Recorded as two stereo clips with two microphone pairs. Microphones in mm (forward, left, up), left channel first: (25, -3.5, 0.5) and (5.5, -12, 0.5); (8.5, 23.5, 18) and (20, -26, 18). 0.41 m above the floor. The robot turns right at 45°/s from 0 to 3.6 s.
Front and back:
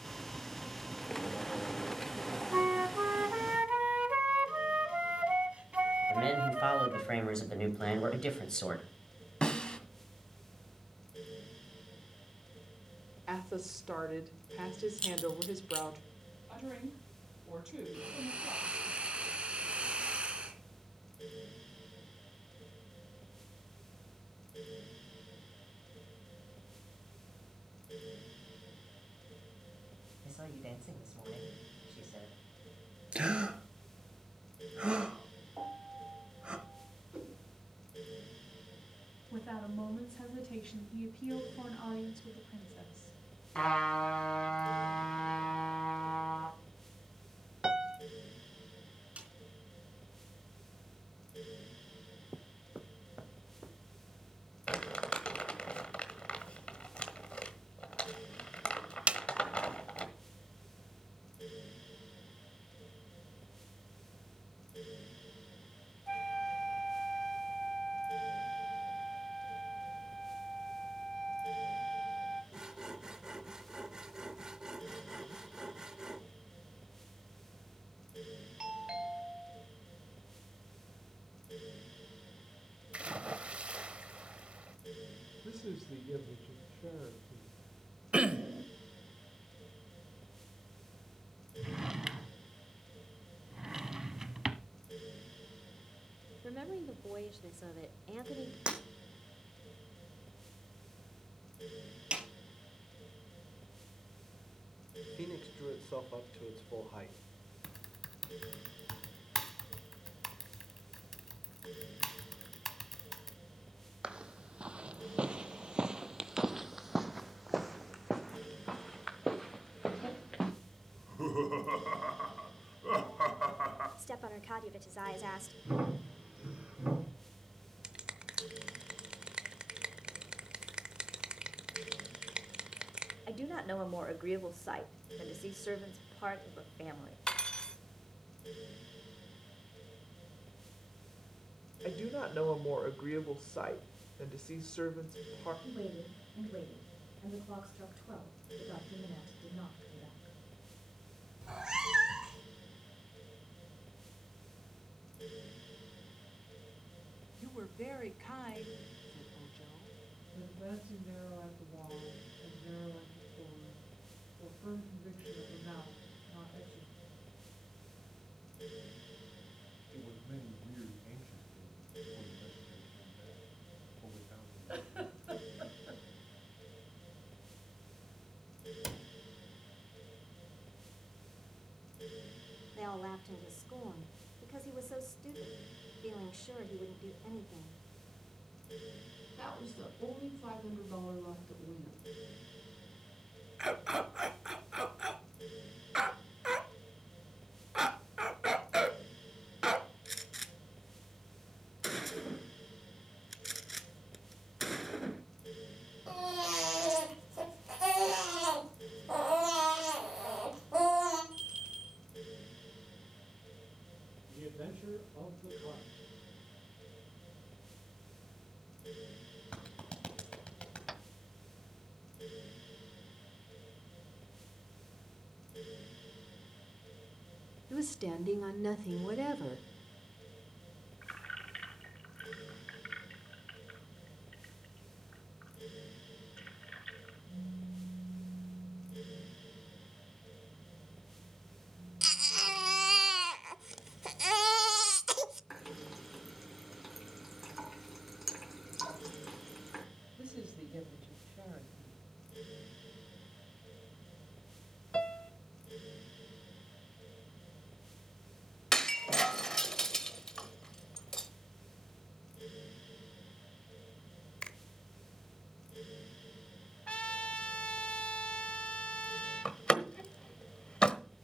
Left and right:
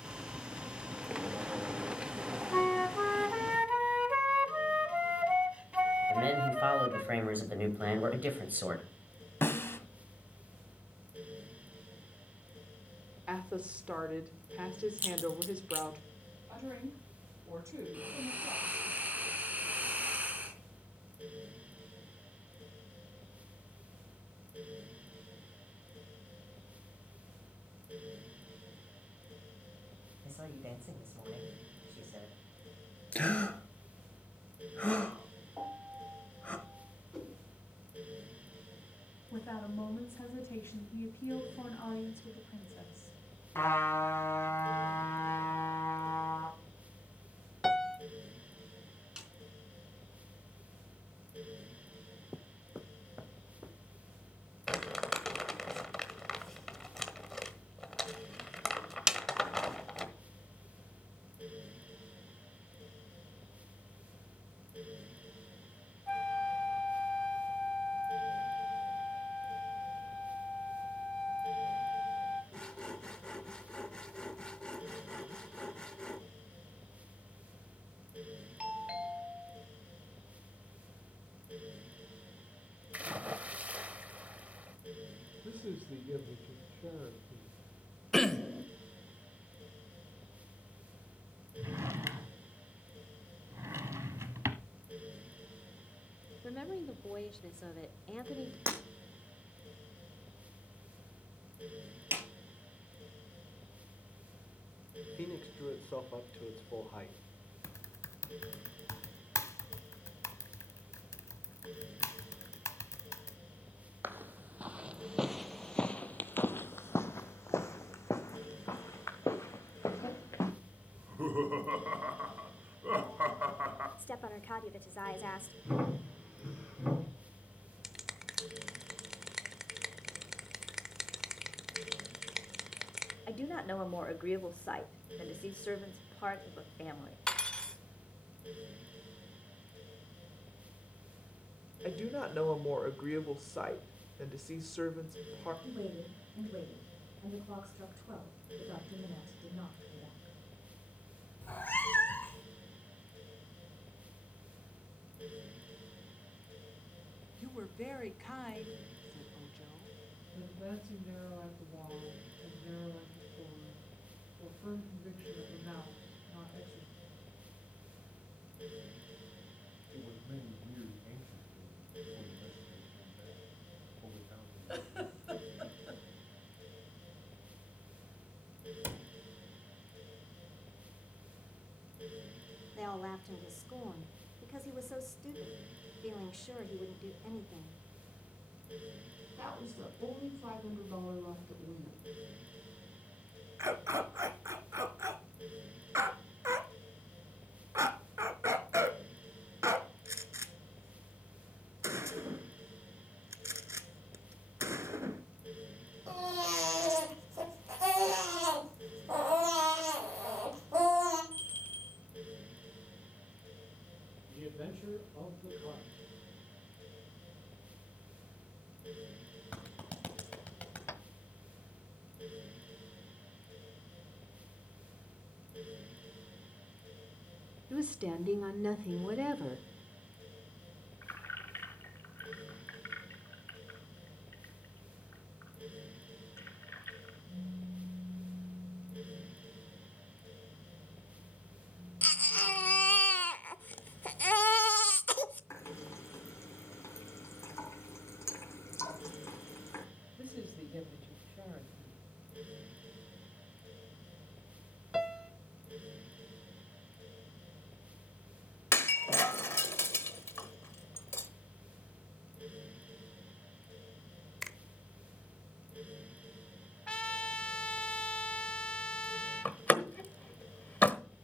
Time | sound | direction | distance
2.5 | a flute | 170° left | 0.9 m
6.0 | a man speaking | 30° right | 3 m
9.4 | a snare drum | 70° left | 1.8 m
13.3 | a woman speaking | 85° right | 1.5 m
15.0 | a crack | 25° right | 4 m
16.5 | a woman speaking | 85° right | 8.5 m
17.9 | a hiss | 130° right | 3 m
30.2 | a man speaking | 105° right | 2 m
33.1 | a gasp | 170° left | 2.5 m
35.6 | a piano | 145° right | 7 m
37.1 | a whoosh | 170° right | 5 m
39.3 | a woman speaking | 75° left | 3 m
43.5 | a trumpet | 70° left | 3.5 m
47.6 | a piano | 170° right | 0.8 m
49.2 | a snare drum | 150° right | 4.5 m
52.3 | footsteps | 160° right | 0.8 m
54.7 | crumpling | 25° left | 1.5 m
59.1 | a snare drum | 150° right | 0.6 m
66.1 | a flute | 50° left | 1.0 m
72.5 | sawing | 165° left | 0.8 m
78.6 | a doorbell | 130° right | 2 m
82.9 | a splash | 130° right | 0.6 m
85.4 | a man speaking | 95° right | 1.4 m
88.1 | throat clearing | 175° right | 0.9 m
91.6 | a drawer | 85° right | 1.0 m
96.4 | a woman speaking | 150° left | 0.8 m
98.7 | breaking glass | 115° right | 4.5 m
102.1 | a snare drum | 115° right | 3 m
105.0 | a man speaking | 65° left | 1.3 m
107.6 | typing on a keyboard | 105° left | 0.9 m
114.0 | footsteps | 115° right | 1.0 m
121.0 | laughter | 65° right | 1.4 m
124.0 | a woman speaking | 105° left | 0.9 m
125.6 | a crack | 140° right | 5.5 m
127.8 | a finger snap | 150° right | 0.8 m
133.3 | a woman speaking | 100° left | 0.8 m
137.3 | cutlery clinking | 40° left | 0.8 m
141.8 | a woman speaking | 15° left | 1.0 m
145.6 | a woman speaking | 95° right | 6 m
151.4 | a cat meowing | 150° left | 0.6 m
157.4 | a woman speaking | 20° left | 1.2 m
160.3 | a woman speaking | 155° right | 6 m
169.9 | a man speaking | 75° right | 1.9 m
174.7 | a giggle | 160° right | 3 m
178.8 | a cupboard door | 80° right | 1.1 m
182.8 | a woman speaking | 35° left | 1.1 m
189.4 | a woman speaking | 45° right | 5 m
193.6 | a dog barking | 85° right | 1.3 m
200.1 | a gunshot | 60° right | 1.0 m
206.1 | a baby crying | 80° right | 7 m
211.3 | a bell | 160° left | 3 m
214.3 | a man speaking | 155° right | 5.5 m
219.5 | a clap | 45° left | 2.5 m
220.9 | tapping | 105° left | 0.8 m
227.7 | a woman speaking | 45° right | 0.9 m
231.0 | keys jangling | 70° left | 4 m
237.3 | a pop | 115° right | 1.4 m
242.0 | a baby crying | 135° left | 0.5 m
245.5 | a running tap | 125° left | 3 m
250.2 | a man speaking | 130° right | 2.5 m
254.9 | a piano | 5° left | 0.7 m
258.7 | breaking glass | 85° left | 0.9 m
264.4 | a finger snap | 25° left | 1.0 m
266.9 | a trumpet | 40° left | 1.3 m
269.4 | a door slam | 55° left | 1.2 m